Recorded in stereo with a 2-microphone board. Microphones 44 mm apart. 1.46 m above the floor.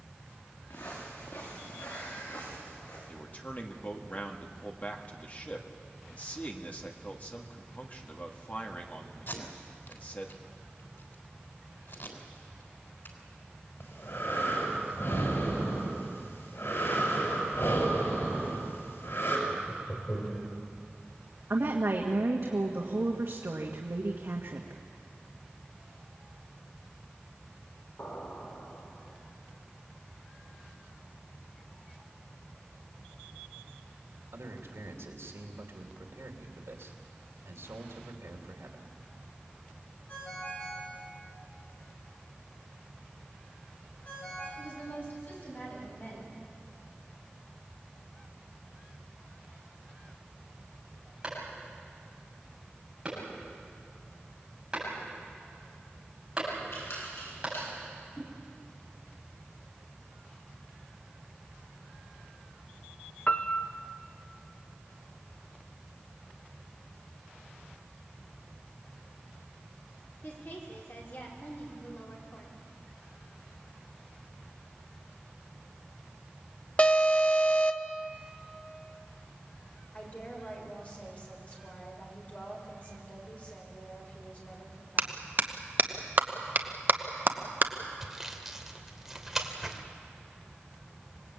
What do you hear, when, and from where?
0.7 s footsteps: 80° left, 9.5 m
3.1 s a man speaking: 40° left (ahead or behind), 2 m
9.3 s tape being pulled: 60° left (ahead or behind), 3.5 m
13.8 s breathing: 75° left (ahead or behind), 6 m
19.5 s laughter: 45° left (ahead or behind), 5 m
21.5 s a woman speaking: 70° right (ahead or behind), 1.7 m
28.0 s an explosion: 75° left (ahead or behind), 4 m
34.3 s a man speaking: 85° right, 3 m
40.1 s a ringtone: 35° left (ahead or behind), 8.5 m
44.6 s a woman speaking: 55° left (ahead or behind), 9.5 m
51.2 s a clap: 20° right (ahead or behind), 8.5 m
56.7 s a squeak: 75° left (ahead or behind), 9.5 m
58.1 s a whoosh: 45° left (ahead or behind), 7.5 m
63.3 s a piano: 35° left (ahead or behind), 0.8 m
70.2 s a woman speaking: 65° left (ahead or behind), 5 m
76.8 s an alarm: 30° left (ahead or behind), 0.7 m
79.9 s a woman speaking: 35° left (ahead or behind), 5 m
85.0 s a clap: 45° right (ahead or behind), 1.1 m
88.0 s sawing: 5° right (ahead or behind), 2 m